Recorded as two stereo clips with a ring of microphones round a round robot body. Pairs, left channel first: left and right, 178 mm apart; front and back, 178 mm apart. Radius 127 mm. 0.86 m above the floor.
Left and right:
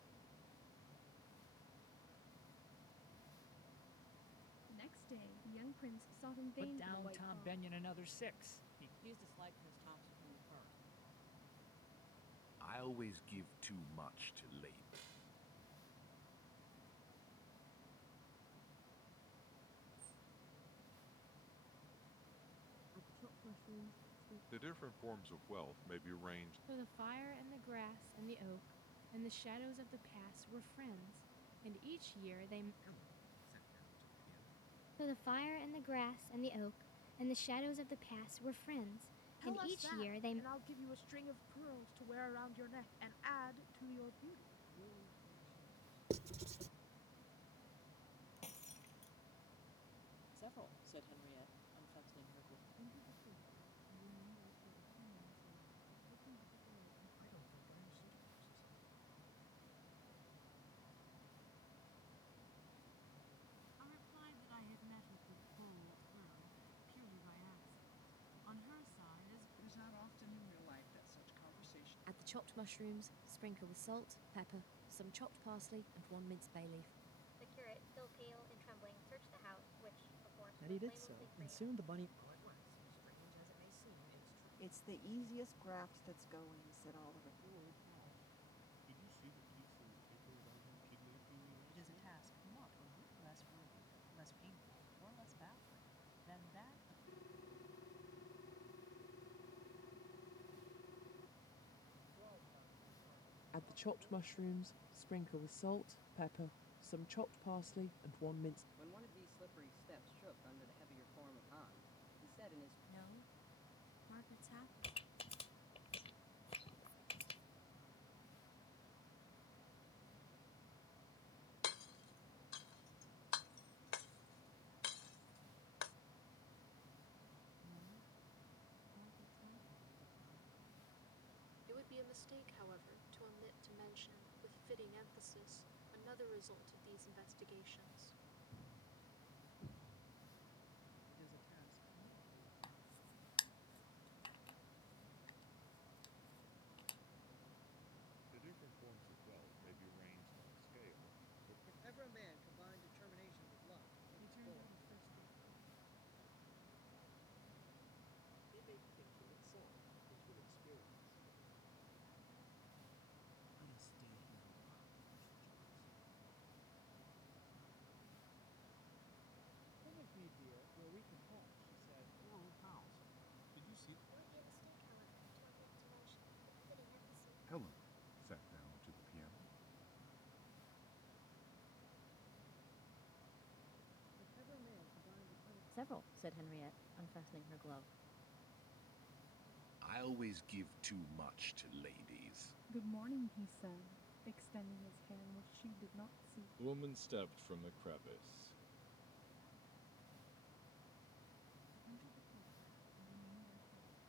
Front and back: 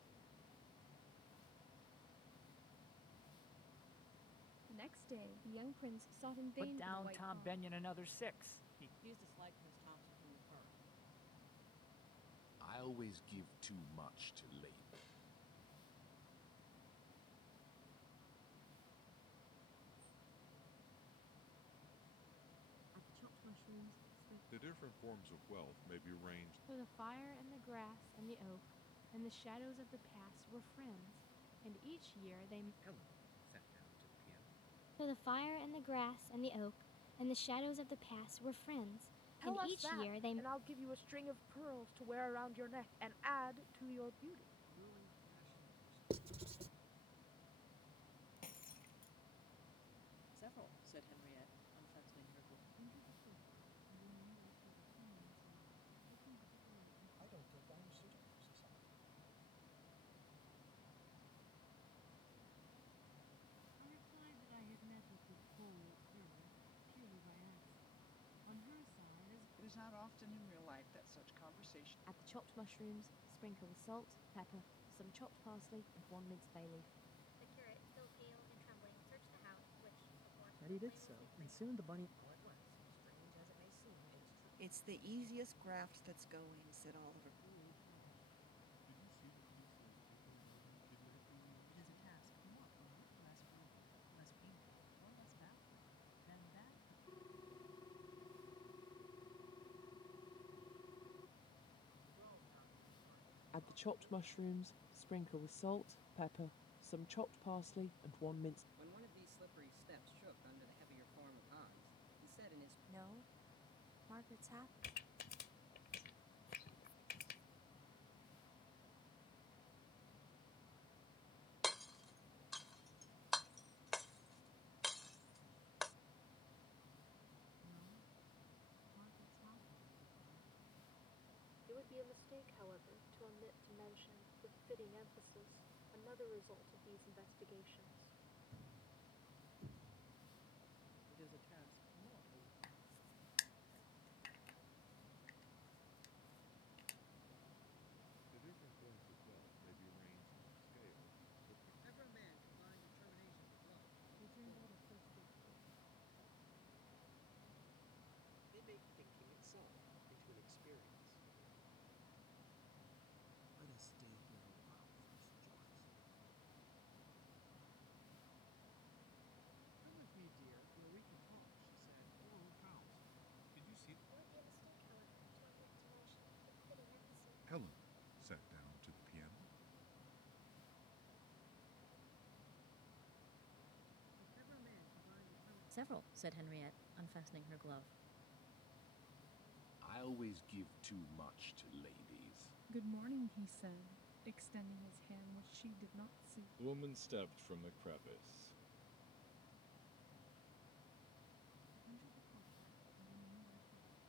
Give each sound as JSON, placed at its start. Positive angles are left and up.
{"t": 4.7, "sound": "a woman speaking", "azimuth_deg": 100}
{"t": 6.6, "sound": "a man speaking", "azimuth_deg": 80}
{"t": 9.0, "sound": "a woman speaking", "azimuth_deg": -135}
{"t": 12.6, "sound": "a man speaking", "azimuth_deg": 25}
{"t": 14.9, "sound": "a snare drum", "azimuth_deg": -90}
{"t": 20.0, "sound": "a bird", "azimuth_deg": -95}
{"t": 22.9, "sound": "a woman speaking", "azimuth_deg": -170}
{"t": 24.5, "sound": "a man speaking", "azimuth_deg": 10}
{"t": 26.7, "sound": "a woman speaking", "azimuth_deg": -90}
{"t": 32.8, "sound": "a man speaking", "azimuth_deg": 100}
{"t": 35.0, "sound": "a woman speaking", "azimuth_deg": 55}
{"t": 39.4, "sound": "a woman speaking", "azimuth_deg": 100}
{"t": 44.7, "sound": "a man speaking", "azimuth_deg": 160}
{"t": 46.1, "sound": "writing", "azimuth_deg": -130}
{"t": 48.4, "sound": "breaking glass", "azimuth_deg": 40}
{"t": 50.4, "sound": "a woman speaking", "azimuth_deg": 35}
{"t": 52.7, "sound": "a woman speaking", "azimuth_deg": -145}
{"t": 57.2, "sound": "a man speaking", "azimuth_deg": 125}
{"t": 63.8, "sound": "a woman speaking", "azimuth_deg": -120}
{"t": 69.6, "sound": "a woman speaking", "azimuth_deg": 85}
{"t": 72.1, "sound": "a woman speaking", "azimuth_deg": -85}
{"t": 77.4, "sound": "a woman speaking", "azimuth_deg": 5}
{"t": 80.6, "sound": "a man speaking", "azimuth_deg": -115}
{"t": 82.2, "sound": "a man speaking", "azimuth_deg": -130}
{"t": 84.6, "sound": "a woman speaking", "azimuth_deg": 165}
{"t": 87.4, "sound": "a man speaking", "azimuth_deg": -35}
{"t": 91.7, "sound": "a woman speaking", "azimuth_deg": 0}
{"t": 97.1, "sound": "a ringtone", "azimuth_deg": 70}
{"t": 102.2, "sound": "a man speaking", "azimuth_deg": -160}
{"t": 103.5, "sound": "a woman speaking", "azimuth_deg": 50}
{"t": 108.8, "sound": "a man speaking", "azimuth_deg": -175}
{"t": 112.9, "sound": "a woman speaking", "azimuth_deg": 105}
{"t": 114.8, "sound": "a pop", "azimuth_deg": 30}
{"t": 121.6, "sound": "hammering", "azimuth_deg": 90}
{"t": 127.6, "sound": "a woman speaking", "azimuth_deg": -155}
{"t": 131.7, "sound": "a woman speaking", "azimuth_deg": -95}
{"t": 138.5, "sound": "a thud", "azimuth_deg": 150}
{"t": 141.1, "sound": "a woman speaking", "azimuth_deg": 80}
{"t": 142.6, "sound": "a crack", "azimuth_deg": 30}
{"t": 148.3, "sound": "a man speaking", "azimuth_deg": -55}
{"t": 151.7, "sound": "a man speaking", "azimuth_deg": 0}
{"t": 154.2, "sound": "a woman speaking", "azimuth_deg": -100}
{"t": 158.5, "sound": "a man speaking", "azimuth_deg": 150}
{"t": 163.6, "sound": "a man speaking", "azimuth_deg": 110}
{"t": 169.8, "sound": "a woman speaking", "azimuth_deg": -155}
{"t": 172.2, "sound": "a man speaking", "azimuth_deg": 25}
{"t": 174.1, "sound": "a woman speaking", "azimuth_deg": -135}
{"t": 177.5, "sound": "a man speaking", "azimuth_deg": 170}
{"t": 184.2, "sound": "a man speaking", "azimuth_deg": -165}
{"t": 185.7, "sound": "a woman speaking", "azimuth_deg": 175}
{"t": 189.8, "sound": "a man speaking", "azimuth_deg": -65}
{"t": 192.7, "sound": "a woman speaking", "azimuth_deg": 170}
{"t": 196.6, "sound": "a man speaking", "azimuth_deg": -140}
{"t": 201.8, "sound": "a woman speaking", "azimuth_deg": -140}